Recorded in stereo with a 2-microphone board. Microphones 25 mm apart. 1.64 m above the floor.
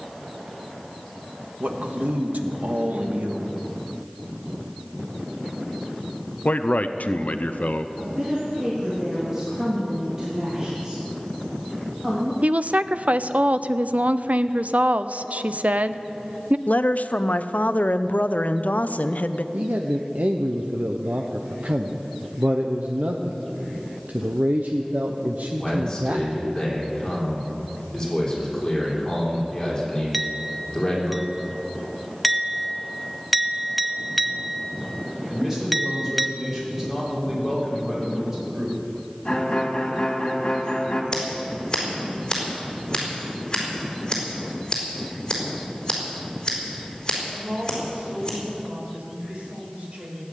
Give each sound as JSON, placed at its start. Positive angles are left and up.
{"t": 1.6, "sound": "a man speaking", "side_deg": -75, "distance_m": 1.6}
{"t": 6.5, "sound": "a man speaking", "side_deg": 70, "distance_m": 0.6}
{"t": 8.0, "sound": "a woman speaking", "side_deg": -20, "distance_m": 3.0}
{"t": 12.4, "sound": "a woman speaking", "side_deg": -65, "distance_m": 0.5}
{"t": 16.7, "sound": "a woman speaking", "side_deg": 70, "distance_m": 0.6}
{"t": 19.5, "sound": "a man speaking", "side_deg": -75, "distance_m": 0.8}
{"t": 25.6, "sound": "a man speaking", "side_deg": 15, "distance_m": 6.0}
{"t": 30.1, "sound": "a clink", "side_deg": 0, "distance_m": 0.6}
{"t": 35.3, "sound": "a man speaking", "side_deg": -15, "distance_m": 6.0}
{"t": 39.2, "sound": "a violin", "side_deg": 35, "distance_m": 2.0}
{"t": 41.1, "sound": "scissors", "side_deg": 25, "distance_m": 4.5}
{"t": 47.3, "sound": "a woman speaking", "side_deg": -55, "distance_m": 5.0}